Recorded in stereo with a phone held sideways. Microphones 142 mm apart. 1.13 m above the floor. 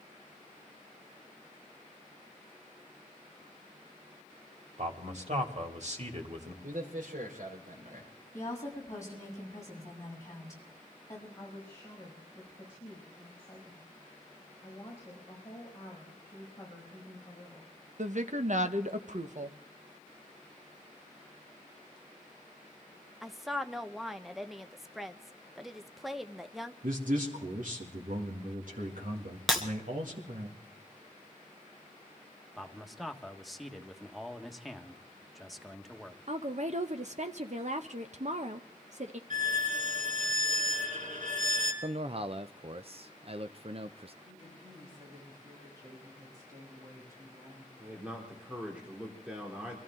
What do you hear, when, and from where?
4.8 s a man speaking: 55° right (ahead or behind), 2.5 m
6.6 s a man speaking: 70° right (ahead or behind), 3.5 m
8.3 s a woman speaking: 20° left (ahead or behind), 7.5 m
11.4 s a woman speaking: 15° left (ahead or behind), 6 m
18.0 s a woman speaking: 60° right (ahead or behind), 1.1 m
23.2 s a woman speaking: centre (ahead or behind), 0.9 m
26.8 s a man speaking: 70° right (ahead or behind), 2 m
29.5 s breaking glass: centre (ahead or behind), 2.5 m
32.5 s a man speaking: centre (ahead or behind), 1.2 m
36.3 s a woman speaking: 55° right (ahead or behind), 0.6 m
39.3 s a violin: 65° right (ahead or behind), 2.5 m
41.8 s a man speaking: 45° right (ahead or behind), 0.5 m
44.2 s a woman speaking: 25° right (ahead or behind), 8.5 m
47.8 s a man speaking: 10° right (ahead or behind), 3 m